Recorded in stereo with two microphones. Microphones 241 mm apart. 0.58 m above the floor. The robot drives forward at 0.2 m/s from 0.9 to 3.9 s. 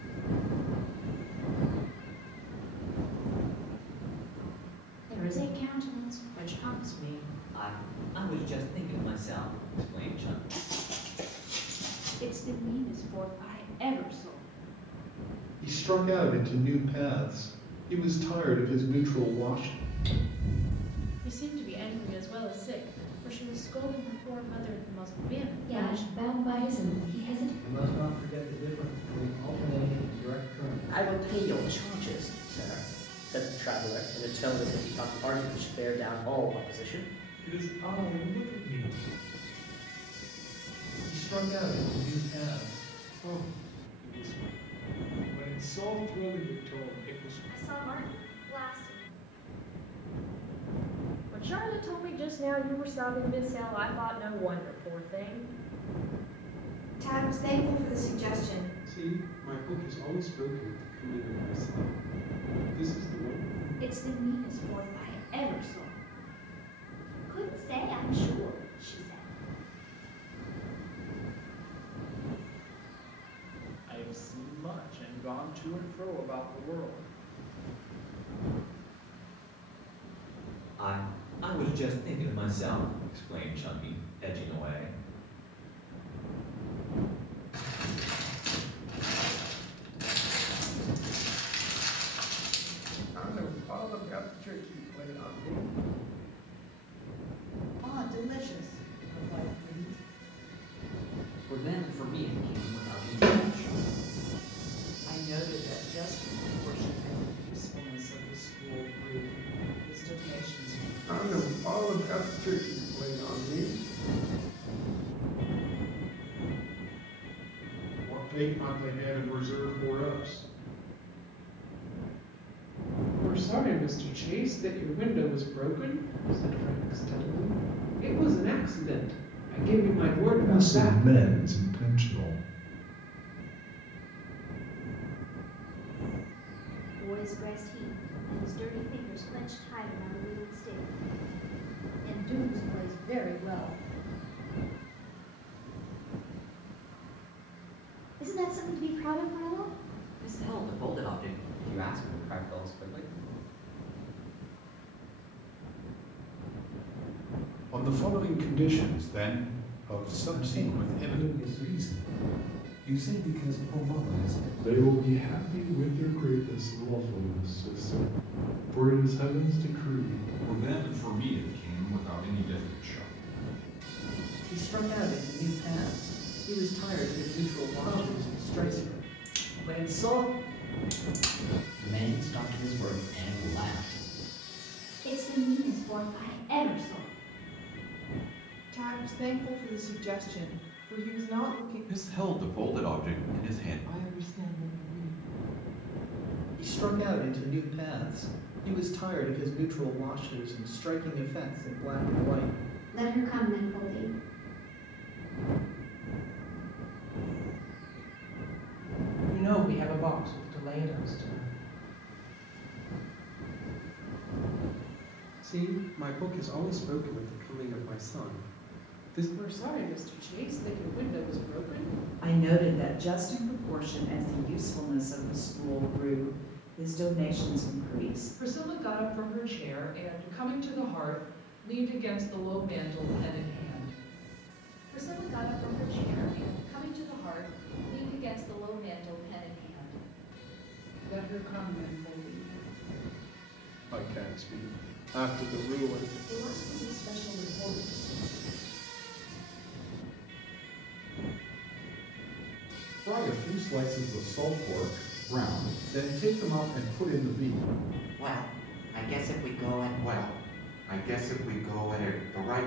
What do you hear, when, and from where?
5.1 s a woman speaking: 35° left (ahead or behind), 1.2 m
7.5 s a man speaking: 30° left (ahead or behind), 1.4 m
10.5 s running footsteps: centre (ahead or behind), 0.6 m; by 12.1 s 60° left (ahead or behind), 1.2 m
12.2 s a woman speaking: 25° right (ahead or behind), 0.7 m
15.6 s a man speaking: 20° right (ahead or behind), 0.9 m
19.8 s chewing: 40° left (ahead or behind), 1.9 m
21.2 s a woman speaking: centre (ahead or behind), 0.8 m
25.7 s a woman speaking: 10° left (ahead or behind), 1.5 m
27.6 s a man speaking: 50° left (ahead or behind), 1.9 m
30.9 s a man speaking: 20° left (ahead or behind), 0.6 m
37.4 s a man speaking: 60° left (ahead or behind), 1.6 m
41.0 s a man speaking: 60° left (ahead or behind), 1.9 m
43.2 s a man speaking: 30° left (ahead or behind), 0.6 m
47.5 s a woman speaking: 70° left (ahead or behind), 1.9 m
51.3 s a woman speaking: 5° right (ahead or behind), 0.6 m
57.0 s a woman speaking: 40° left (ahead or behind), 1.5 m
58.9 s a man speaking: 20° right (ahead or behind), 1.3 m
63.8 s a woman speaking: 35° right (ahead or behind), 0.8 m
67.3 s a woman speaking: 65° left (ahead or behind), 1.2 m
73.9 s a man speaking: 5° left (ahead or behind), 0.8 m
80.8 s a man speaking: 40° left (ahead or behind), 1.4 m
87.5 s crumpling: 85° left, 0.8 m
93.1 s a man speaking: 5° left (ahead or behind), 0.7 m
97.8 s a man speaking: 30° right (ahead or behind), 0.9 m
101.5 s a man speaking: 20° left (ahead or behind), 0.7 m
103.2 s a snare drum: 45° right (ahead or behind), 1.0 m
105.1 s a woman speaking: 45° right (ahead or behind), 0.9 m
111.1 s a man speaking: 15° right (ahead or behind), 0.9 m
118.0 s a man speaking: 60° left (ahead or behind), 1.2 m
123.2 s a woman speaking: 55° left (ahead or behind), 1.8 m
130.1 s a man speaking: 35° right (ahead or behind), 0.7 m
136.9 s a woman speaking: 15° left (ahead or behind), 0.6 m
142.0 s a woman speaking: 10° left (ahead or behind), 1.1 m
148.2 s a woman speaking: 15° right (ahead or behind), 0.6 m
150.2 s a man speaking: 5° left (ahead or behind), 1.3 m
151.6 s a man speaking: 15° right (ahead or behind), 1.2 m
157.7 s a man speaking: centre (ahead or behind), 0.6 m
160.3 s a man speaking: 40° right (ahead or behind), 1.5 m
164.6 s a man speaking: 55° left (ahead or behind), 1.8 m
170.4 s a man speaking: 25° right (ahead or behind), 1.4 m
174.5 s a man speaking: 15° left (ahead or behind), 0.8 m
177.8 s a man speaking: 75° left (ahead or behind), 1.8 m
179.2 s a crack: 40° right (ahead or behind), 0.9 m
181.8 s a man speaking: 40° left (ahead or behind), 1.0 m
185.0 s a woman speaking: 50° left (ahead or behind), 1.6 m
188.7 s a woman speaking: 20° right (ahead or behind), 0.8 m
191.9 s a man speaking: 5° right (ahead or behind), 0.7 m
193.9 s a woman speaking: 15° right (ahead or behind), 0.6 m
196.6 s a man speaking: 20° right (ahead or behind), 0.7 m
202.9 s a woman speaking: 10° left (ahead or behind), 1.5 m
209.3 s a woman speaking: 40° left (ahead or behind), 2.0 m
215.4 s a man speaking: 15° right (ahead or behind), 0.8 m
219.4 s a woman speaking: 20° left (ahead or behind), 0.7 m
222.2 s a woman speaking: 5° left (ahead or behind), 1.0 m
228.4 s a woman speaking: 70° left (ahead or behind), 1.4 m
234.9 s a woman speaking: 45° left (ahead or behind), 1.3 m
241.1 s a woman speaking: 45° left (ahead or behind), 1.9 m
243.9 s a woman speaking: 15° right (ahead or behind), 0.6 m
246.3 s a woman speaking: 45° left (ahead or behind), 1.9 m
253.1 s a man speaking: 50° right (ahead or behind), 0.9 m
258.2 s a man speaking: 35° left (ahead or behind), 1.0 m
260.0 s a man speaking: 55° left (ahead or behind), 1.7 m